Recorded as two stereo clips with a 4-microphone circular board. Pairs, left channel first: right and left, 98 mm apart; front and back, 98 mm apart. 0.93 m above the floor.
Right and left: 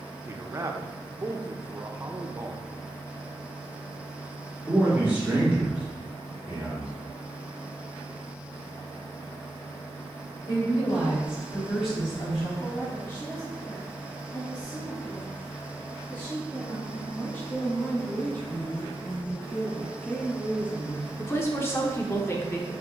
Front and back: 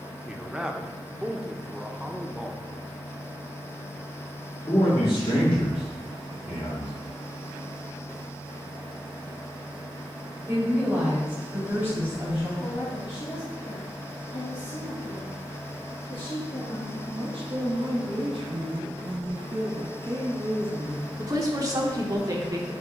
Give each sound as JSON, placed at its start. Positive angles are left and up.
{"t": 0.2, "sound": "a man speaking", "azimuth_deg": 105, "distance_m": 0.6}
{"t": 4.7, "sound": "a man speaking", "azimuth_deg": 15, "distance_m": 3.0}
{"t": 10.5, "sound": "a woman speaking", "azimuth_deg": -115, "distance_m": 3.5}
{"t": 12.6, "sound": "a woman speaking", "azimuth_deg": -25, "distance_m": 1.6}
{"t": 17.1, "sound": "a woman speaking", "azimuth_deg": -160, "distance_m": 1.3}
{"t": 21.2, "sound": "a woman speaking", "azimuth_deg": -145, "distance_m": 1.0}